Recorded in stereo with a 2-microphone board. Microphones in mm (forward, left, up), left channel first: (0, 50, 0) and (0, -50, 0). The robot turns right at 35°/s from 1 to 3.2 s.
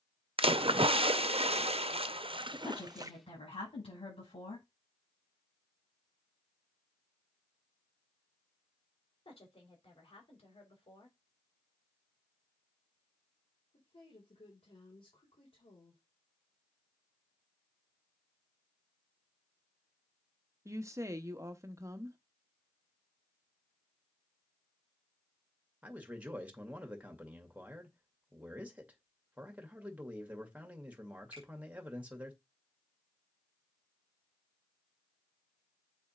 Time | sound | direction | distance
0.4 | a splash | 110° right | 0.5 m
2.6 | a woman speaking | 55° left (ahead or behind) | 5.5 m
9.2 | a woman speaking | 75° left (ahead or behind) | 3.5 m
13.7 | a woman speaking | 80° left | 3.5 m
20.6 | a woman speaking | 30° right (ahead or behind) | 1.1 m
25.8 | a man speaking | 15° right (ahead or behind) | 1.9 m
31.3 | a finger snap | 80° left | 5 m